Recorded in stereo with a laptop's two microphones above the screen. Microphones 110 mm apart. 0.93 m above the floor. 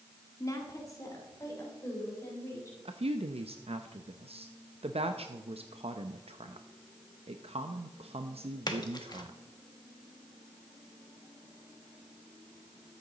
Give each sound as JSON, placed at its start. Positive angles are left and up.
{"t": 0.4, "sound": "a woman speaking", "side_deg": 30, "distance_m": 1.5}
{"t": 2.9, "sound": "a woman speaking", "side_deg": -60, "distance_m": 0.5}
{"t": 8.7, "sound": "a splash", "side_deg": 40, "distance_m": 1.4}